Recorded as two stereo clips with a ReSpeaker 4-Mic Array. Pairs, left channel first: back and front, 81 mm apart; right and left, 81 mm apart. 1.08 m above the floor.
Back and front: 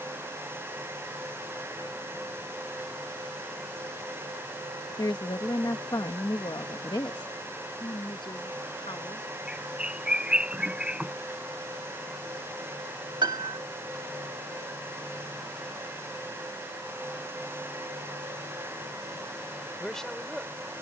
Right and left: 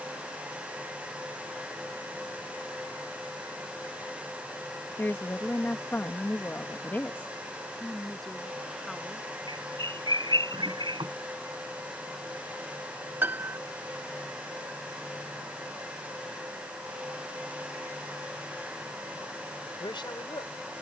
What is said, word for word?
There's little enough fun in the world as it is. Maybe Holly? Where shall we look?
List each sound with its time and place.
5.0 s a woman speaking: 155° right
7.8 s a woman speaking: 175° right
9.5 s a bird: 80° left
13.2 s a piano: 25° left
19.8 s a man speaking: 95° right